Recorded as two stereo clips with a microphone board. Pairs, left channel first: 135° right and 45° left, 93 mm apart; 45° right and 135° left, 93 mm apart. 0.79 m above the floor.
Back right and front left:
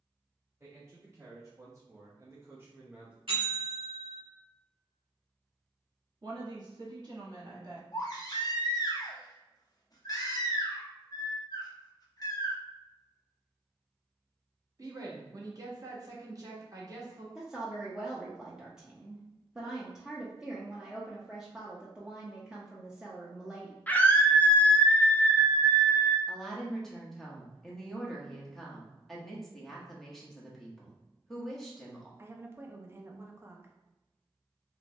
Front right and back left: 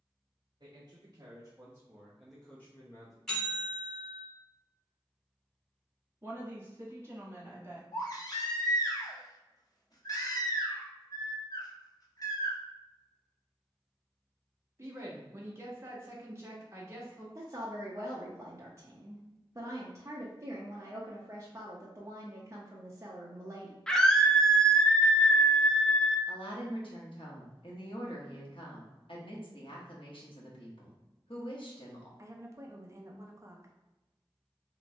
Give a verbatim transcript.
I entered the carriage once more, and the coachman mounted. One of these city gentlemen, I bet. B-Ray, when he gets that second check, I guess he'll... That's all very well, replied D'Artagnan. But I am tired of fearing when I open a fresh bottle that the wine may come from the cellar of Milady. Aladdin returned home, in the order he had come, amidst the acclamations of the people, who wished him all... I have an appointment with him at one o'clock.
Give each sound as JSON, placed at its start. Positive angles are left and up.
{"t": 0.6, "sound": "a man speaking", "azimuth_deg": 105, "distance_m": 1.3}
{"t": 3.3, "sound": "a bell", "azimuth_deg": 40, "distance_m": 1.6}
{"t": 6.2, "sound": "a woman speaking", "azimuth_deg": 75, "distance_m": 1.5}
{"t": 7.9, "sound": "a baby crying", "azimuth_deg": -90, "distance_m": 0.8}
{"t": 14.8, "sound": "a man speaking", "azimuth_deg": 80, "distance_m": 1.1}
{"t": 17.4, "sound": "a woman speaking", "azimuth_deg": 120, "distance_m": 0.6}
{"t": 23.9, "sound": "a scream", "azimuth_deg": -110, "distance_m": 0.5}
{"t": 26.3, "sound": "a woman speaking", "azimuth_deg": -50, "distance_m": 1.1}
{"t": 32.2, "sound": "a woman speaking", "azimuth_deg": 95, "distance_m": 0.6}